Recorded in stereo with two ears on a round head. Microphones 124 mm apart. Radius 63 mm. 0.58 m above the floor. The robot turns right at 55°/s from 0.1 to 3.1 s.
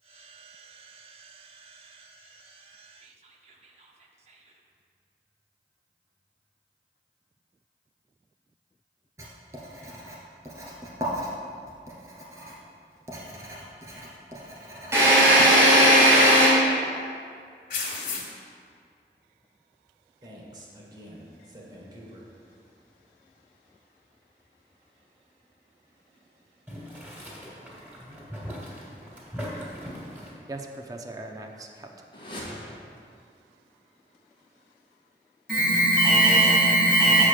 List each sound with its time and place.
3.0 s whispering: 45° right (ahead or behind), 1.0 m; by 4.7 s 50° right (ahead or behind), 1.0 m
9.2 s writing: 25° right (ahead or behind), 1.8 m
14.9 s a drill: 20° right (ahead or behind), 3.5 m
17.7 s tearing paper: 75° left (ahead or behind), 1.6 m
20.2 s a man speaking: 30° right (ahead or behind), 2 m
26.7 s boiling: 10° right (ahead or behind), 1.9 m
30.5 s a man speaking: 25° right (ahead or behind), 0.6 m
32.1 s a whoosh: 40° left (ahead or behind), 2.5 m
35.5 s an alarm: 5° right (ahead or behind), 3.5 m